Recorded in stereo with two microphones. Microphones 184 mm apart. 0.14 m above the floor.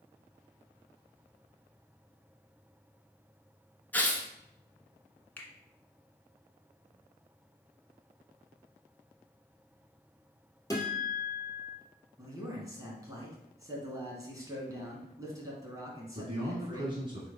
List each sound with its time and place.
3.9 s tearing paper: 10° left (ahead or behind), 0.9 m
5.4 s a finger snap: 10° left (ahead or behind), 1.0 m
10.7 s a guitar: 20° left (ahead or behind), 1.7 m
12.2 s a man speaking: 20° right (ahead or behind), 1.3 m
16.1 s a man speaking: 30° right (ahead or behind), 1.9 m